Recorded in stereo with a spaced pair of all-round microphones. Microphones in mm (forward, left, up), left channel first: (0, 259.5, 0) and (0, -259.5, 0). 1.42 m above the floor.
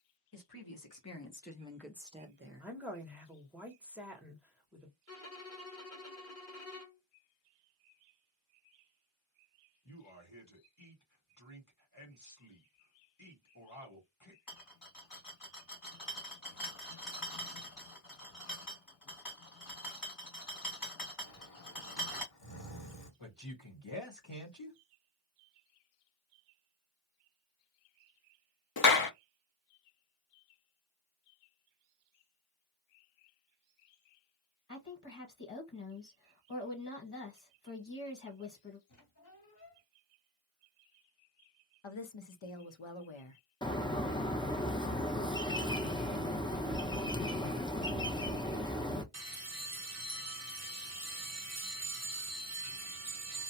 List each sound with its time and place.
0.3 s a woman speaking: 50° left (ahead or behind), 1.1 m; by 2.7 s 30° right (ahead or behind), 0.9 m
2.6 s a woman speaking: 5° right (ahead or behind), 1.0 m
5.1 s a violin: 30° left (ahead or behind), 0.8 m
9.8 s a man speaking: 35° left (ahead or behind), 1.4 m
14.5 s a rattle: 40° left (ahead or behind), 1.9 m
21.2 s snoring: 35° left (ahead or behind), 1.6 m
23.2 s a man speaking: 45° left (ahead or behind), 1.4 m
28.8 s a clap: 45° left (ahead or behind), 0.6 m
34.7 s a woman speaking: 35° left (ahead or behind), 1.2 m
38.9 s a squeak: 35° left (ahead or behind), 1.6 m
41.8 s a woman speaking: 60° left (ahead or behind), 0.6 m
43.6 s a bird: 10° left (ahead or behind), 0.6 m
49.1 s a bell: 30° right (ahead or behind), 0.5 m